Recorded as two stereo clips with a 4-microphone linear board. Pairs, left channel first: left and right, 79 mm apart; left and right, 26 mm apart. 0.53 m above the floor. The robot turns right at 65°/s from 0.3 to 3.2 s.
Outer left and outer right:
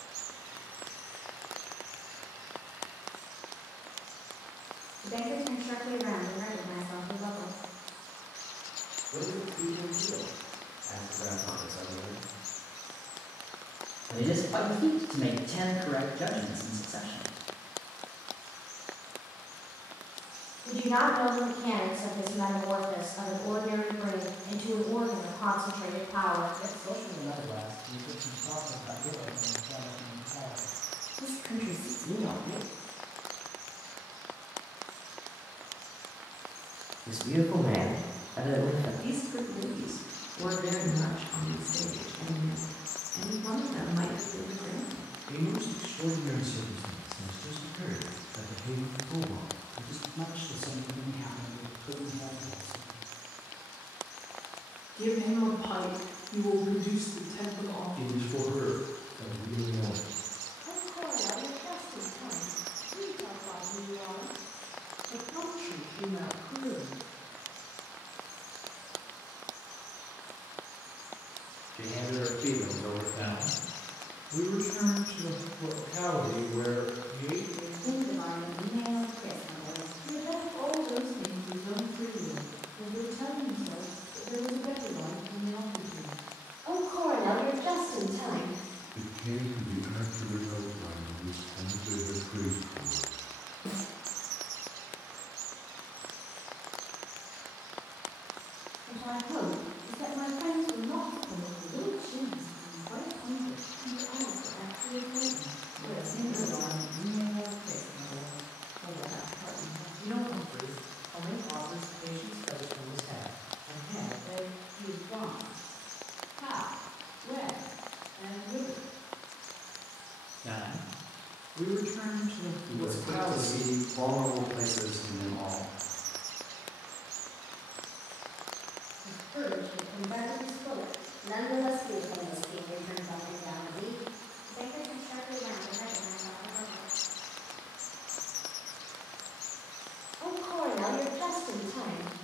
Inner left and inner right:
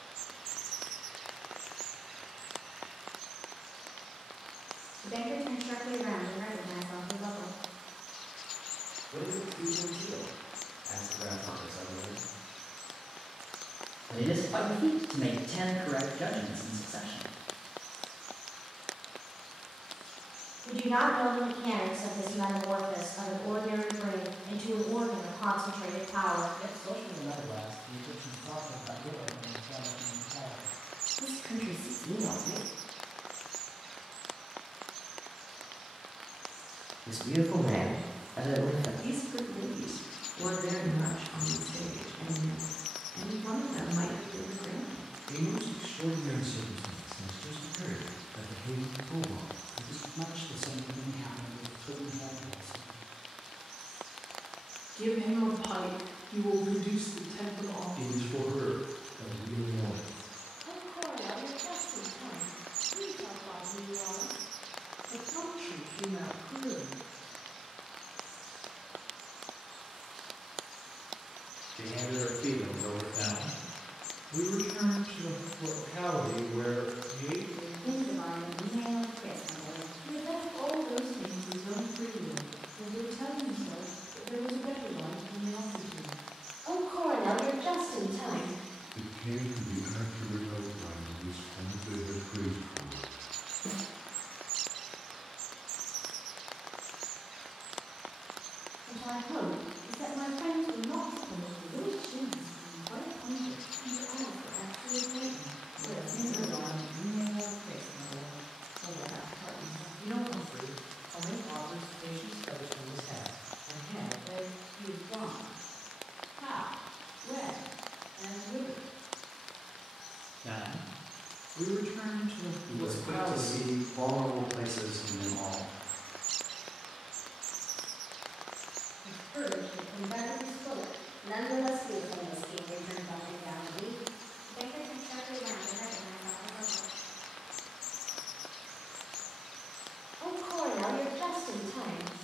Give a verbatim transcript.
The banker turned sharply around and recognized Uncle Lovell. What did it do to him feel? Asked the grandfather suddenly. But it is quite a feat to make ten correct judgments in succession. Did you not know the mechanics of this metamorphosis of an ordinary brain into an organ of concentrated power? It's socially otherwise. The Egyptians talked about Europe and the development of power. This country sees me on me. This beautiful man, evidently felt these good ladies worked very much on the stage, and any one of them might have been the grand. A most extraordinary circumstance has just occurred that the Haven of Goldwall. It is much the same thing happened with Clinton Hall. Give him a pipe, he will reduce the temple off. It is for her, that I really know it. Oh, Cora, your best is time. Please talk about who you are. The country came out clearly. She handed her feelings over town. We returned to the locality where the eight Indivine and Inhale and Christmas. We left all those things we don't freely, and we were telling themselves that there was a better one in the altitude. Oh, Coronel, you're just in time. It came to the accurate outline of this primitive and crazy world. What I hope is that my friends will not suppose the little children and quite hungry and the eyes are actually waiting. We're a single one, and we may have faith in the Lord. Oh, well, that's partly. You know, Humphrey, I'll make offers to patients studies from his head, and hand that he is gone. How? Where? And whither? Nine. We return to the He was quick to see vulnerable places in them all. His courage had come back with his foot. None the less fearful as he returned bumping down the beat. The banker turned sharply around and recognized Uncle Lovell. Oh, Coronel, you're just in time.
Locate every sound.
5.0 s a woman speaking: 30° left (ahead or behind), 1.3 m
9.1 s a man speaking: 50° right (ahead or behind), 2.0 m
14.1 s a man speaking: 35° left (ahead or behind), 0.8 m
20.6 s a woman speaking: 25° left (ahead or behind), 1.3 m
26.6 s a man speaking: 45° right (ahead or behind), 1.9 m
31.2 s a woman speaking: 15° right (ahead or behind), 1.4 m
37.1 s a man speaking: 15° right (ahead or behind), 0.7 m
39.0 s a woman speaking: 10° left (ahead or behind), 1.0 m
45.3 s a man speaking: 10° right (ahead or behind), 1.5 m
50.1 s a man speaking: 20° left (ahead or behind), 0.9 m
55.0 s a woman speaking: 50° left (ahead or behind), 1.2 m
58.0 s a man speaking: 20° left (ahead or behind), 1.0 m
60.6 s a woman speaking: 15° left (ahead or behind), 1.0 m
65.1 s a woman speaking: 10° right (ahead or behind), 1.4 m
71.8 s a man speaking: 15° left (ahead or behind), 0.8 m
73.1 s a man speaking: 50° left (ahead or behind), 1.6 m
77.5 s a woman speaking: 35° left (ahead or behind), 1.5 m
80.0 s a woman speaking: 45° left (ahead or behind), 2.0 m
86.7 s a woman speaking: 55° right (ahead or behind), 1.9 m
89.0 s a man speaking: 25° right (ahead or behind), 1.1 m
93.7 s a snare drum: 40° left (ahead or behind), 1.1 m
98.9 s a woman speaking: 40° right (ahead or behind), 1.1 m
101.6 s a woman speaking: 45° left (ahead or behind), 1.6 m
105.8 s a woman speaking: 30° left (ahead or behind), 1.6 m
110.0 s a man speaking: 35° right (ahead or behind), 0.9 m
114.2 s a woman speaking: 10° left (ahead or behind), 1.3 m
120.4 s a man speaking: 20° right (ahead or behind), 0.6 m
122.7 s a man speaking: 30° left (ahead or behind), 1.0 m
129.0 s a woman speaking: 65° right (ahead or behind), 1.9 m
131.2 s a woman speaking: 45° right (ahead or behind), 1.8 m
134.5 s a woman speaking: 40° left (ahead or behind), 1.7 m
140.2 s a woman speaking: 35° left (ahead or behind), 1.8 m